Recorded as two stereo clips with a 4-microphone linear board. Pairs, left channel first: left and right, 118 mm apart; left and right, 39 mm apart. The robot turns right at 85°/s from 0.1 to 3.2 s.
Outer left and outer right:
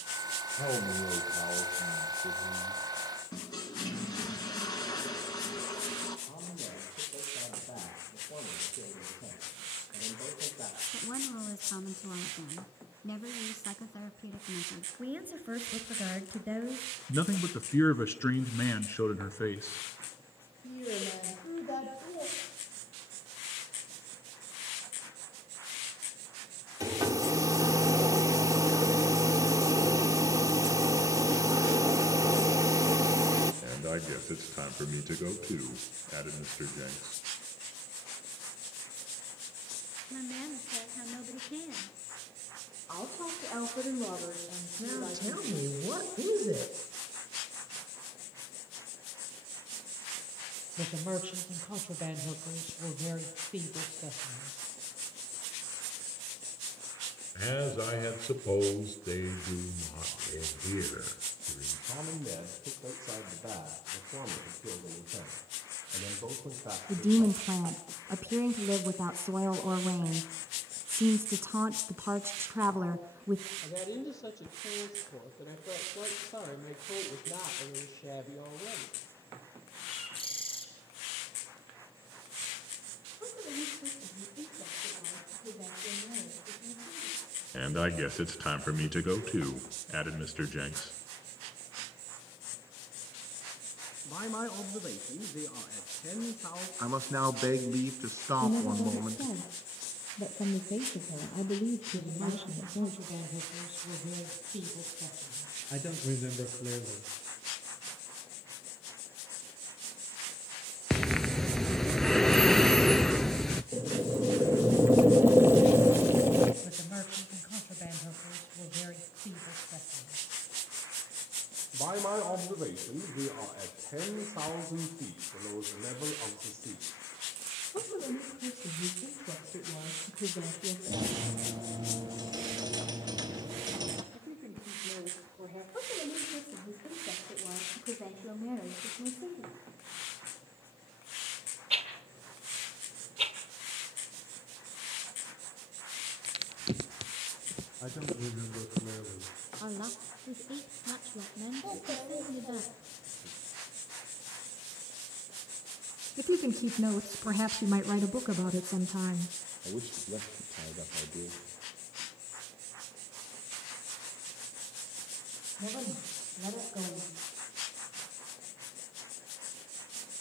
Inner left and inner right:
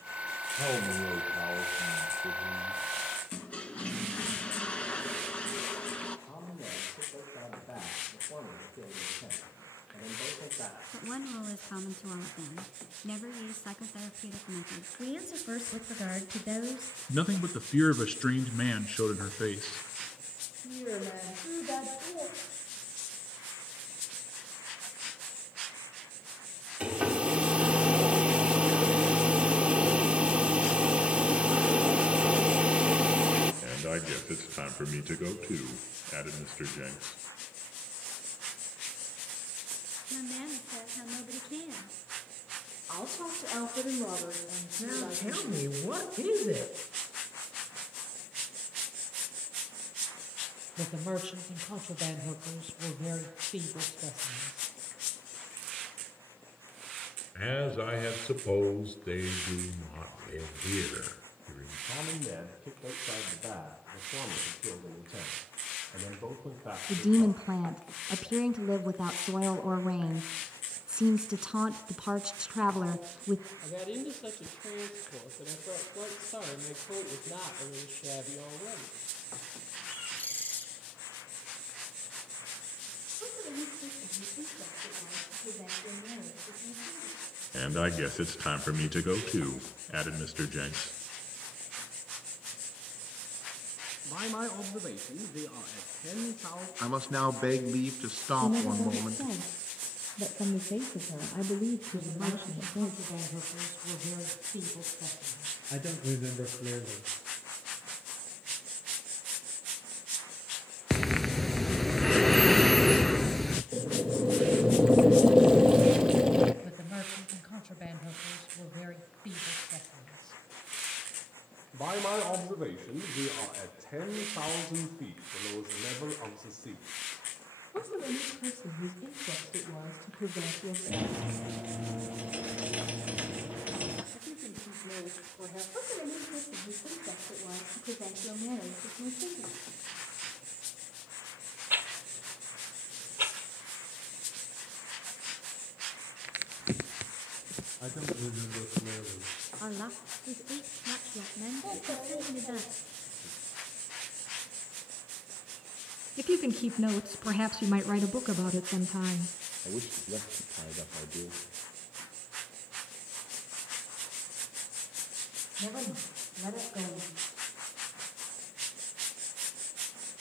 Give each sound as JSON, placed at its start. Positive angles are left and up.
{"t": 0.6, "sound": "a man speaking", "azimuth_deg": 90, "distance_m": 4.0}
{"t": 3.3, "sound": "a toilet flushing", "side_deg": 35, "distance_m": 1.4}
{"t": 6.3, "sound": "a man speaking", "side_deg": 70, "distance_m": 7.0}
{"t": 10.9, "sound": "a woman speaking", "side_deg": 30, "distance_m": 1.2}
{"t": 15.0, "sound": "a woman speaking", "side_deg": -15, "distance_m": 1.5}
{"t": 17.1, "sound": "a man speaking", "side_deg": 20, "distance_m": 1.3}
{"t": 20.6, "sound": "a woman speaking", "side_deg": 70, "distance_m": 7.0}
{"t": 26.8, "sound": "a hair dryer", "side_deg": -30, "distance_m": 1.0}
{"t": 33.6, "sound": "a man speaking", "side_deg": -30, "distance_m": 2.5}
{"t": 40.1, "sound": "a woman speaking", "side_deg": 5, "distance_m": 2.0}
{"t": 42.9, "sound": "a woman speaking", "side_deg": 15, "distance_m": 5.5}
{"t": 44.8, "sound": "a woman speaking", "side_deg": -35, "distance_m": 2.0}
{"t": 50.8, "sound": "a man speaking", "side_deg": -10, "distance_m": 3.0}
{"t": 57.4, "sound": "a man speaking", "side_deg": 35, "distance_m": 2.5}
{"t": 61.9, "sound": "a man speaking", "side_deg": -25, "distance_m": 4.5}
{"t": 66.9, "sound": "a woman speaking", "side_deg": -20, "distance_m": 1.1}
{"t": 73.6, "sound": "a woman speaking", "side_deg": 30, "distance_m": 3.5}
{"t": 79.8, "sound": "a bird", "side_deg": 50, "distance_m": 4.0}
{"t": 83.2, "sound": "a woman speaking", "side_deg": -20, "distance_m": 8.5}
{"t": 87.5, "sound": "a man speaking", "side_deg": 0, "distance_m": 1.8}
{"t": 94.0, "sound": "a man speaking", "side_deg": 20, "distance_m": 1.5}
{"t": 96.8, "sound": "a man speaking", "side_deg": -25, "distance_m": 1.1}
{"t": 98.3, "sound": "a woman speaking", "side_deg": 65, "distance_m": 2.5}
{"t": 101.9, "sound": "a man speaking", "side_deg": -70, "distance_m": 4.5}
{"t": 105.7, "sound": "a man speaking", "side_deg": 10, "distance_m": 3.0}
{"t": 110.9, "sound": "breathing", "side_deg": 5, "distance_m": 0.5}
{"t": 113.7, "sound": "boiling", "side_deg": -20, "distance_m": 1.0}
{"t": 116.6, "sound": "a man speaking", "side_deg": 20, "distance_m": 1.8}
{"t": 121.7, "sound": "a man speaking", "side_deg": -20, "distance_m": 5.0}
{"t": 127.7, "sound": "a woman speaking", "side_deg": 70, "distance_m": 5.5}
{"t": 130.9, "sound": "a squeak", "side_deg": -35, "distance_m": 2.0}
{"t": 134.1, "sound": "a woman speaking", "side_deg": -60, "distance_m": 7.5}
{"t": 135.7, "sound": "a woman speaking", "side_deg": 15, "distance_m": 6.5}
{"t": 141.7, "sound": "a whoosh", "side_deg": -70, "distance_m": 1.9}
{"t": 146.2, "sound": "a crack", "side_deg": -60, "distance_m": 0.6}
{"t": 147.8, "sound": "a man speaking", "side_deg": 25, "distance_m": 5.0}
{"t": 149.6, "sound": "a woman speaking", "side_deg": -40, "distance_m": 1.9}
{"t": 151.6, "sound": "a child speaking", "side_deg": -30, "distance_m": 4.0}
{"t": 156.2, "sound": "a woman speaking", "side_deg": -30, "distance_m": 1.1}
{"t": 159.6, "sound": "a man speaking", "side_deg": -50, "distance_m": 2.5}
{"t": 165.6, "sound": "a woman speaking", "side_deg": -25, "distance_m": 8.0}